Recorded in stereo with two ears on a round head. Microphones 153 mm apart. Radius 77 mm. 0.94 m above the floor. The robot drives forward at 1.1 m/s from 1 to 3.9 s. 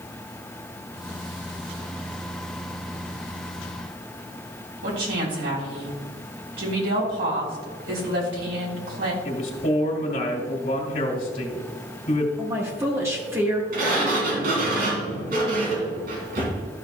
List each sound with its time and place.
4.8 s a woman speaking: 70° right (ahead or behind), 3 m
9.2 s a man speaking: 50° left (ahead or behind), 2 m
12.4 s a woman speaking: 15° right (ahead or behind), 1.4 m
13.7 s a sliding door: 60° right (ahead or behind), 3 m